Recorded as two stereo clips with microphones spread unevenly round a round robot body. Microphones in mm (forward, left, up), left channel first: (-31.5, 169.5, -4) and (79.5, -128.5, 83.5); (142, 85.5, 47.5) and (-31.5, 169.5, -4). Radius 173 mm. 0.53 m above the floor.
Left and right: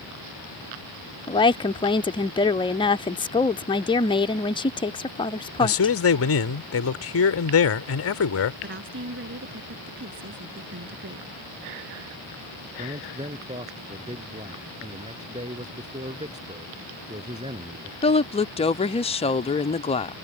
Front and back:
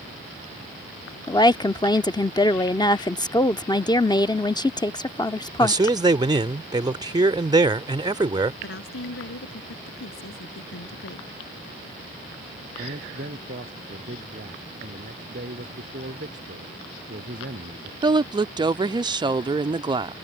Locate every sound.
1.3 s a woman speaking: 55° left
5.6 s a man speaking: 100° left
8.6 s a woman speaking: 15° right
12.8 s a man speaking: 145° right
18.0 s a woman speaking: 140° left